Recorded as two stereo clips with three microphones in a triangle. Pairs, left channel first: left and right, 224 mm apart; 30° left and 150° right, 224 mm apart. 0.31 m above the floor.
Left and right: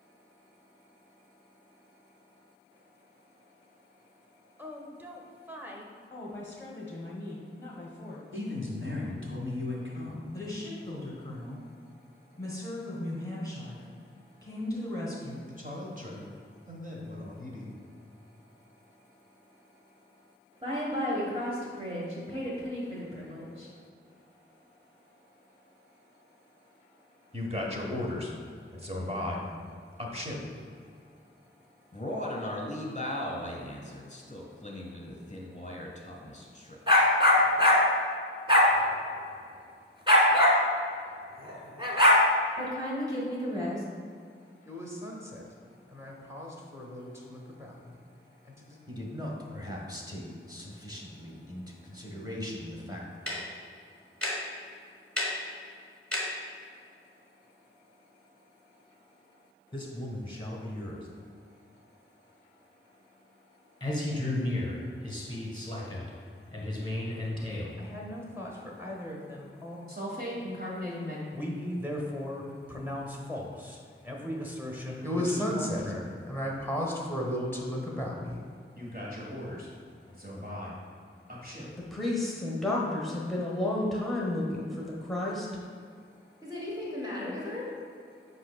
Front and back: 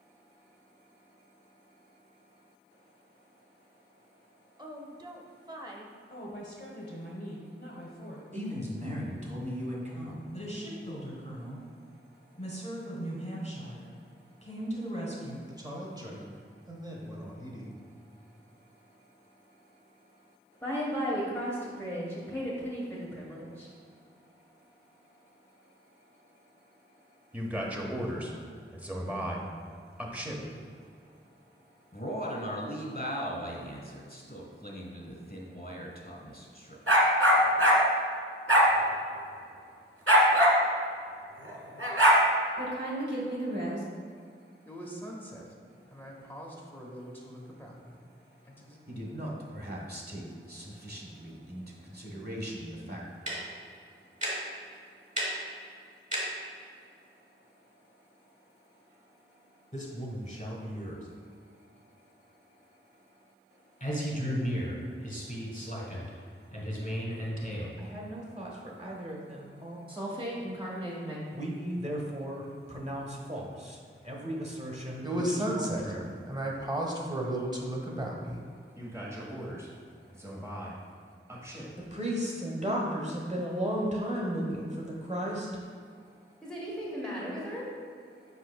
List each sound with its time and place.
4.6 s a woman speaking: 155° right, 0.8 m
6.1 s a woman speaking: 20° left, 1.2 m
8.3 s a man speaking: 100° right, 1.9 m
10.3 s a woman speaking: 35° left, 1.6 m
15.5 s a man speaking: 90° right, 1.3 m
20.6 s a woman speaking: 45° right, 1.3 m
27.3 s a man speaking: 75° right, 1.0 m
31.9 s a man speaking: 50° left, 1.1 m
36.9 s a dog barking: 160° right, 1.2 m
42.6 s a woman speaking: 160° right, 2.5 m
44.6 s a man speaking: 35° right, 1.0 m
48.9 s a man speaking: 155° right, 1.4 m
53.3 s ticking: 175° left, 1.6 m
59.7 s a man speaking: 45° left, 1.1 m
63.8 s a man speaking: 35° left, 1.6 m
67.8 s a woman speaking: 160° right, 1.4 m
69.9 s a woman speaking: 95° right, 1.9 m
71.3 s a man speaking: 165° right, 1.1 m
75.0 s a man speaking: 160° left, 1.1 m
78.8 s a man speaking: 80° right, 1.8 m
81.8 s a woman speaking: straight behind, 1.2 m
86.4 s a woman speaking: 55° right, 1.5 m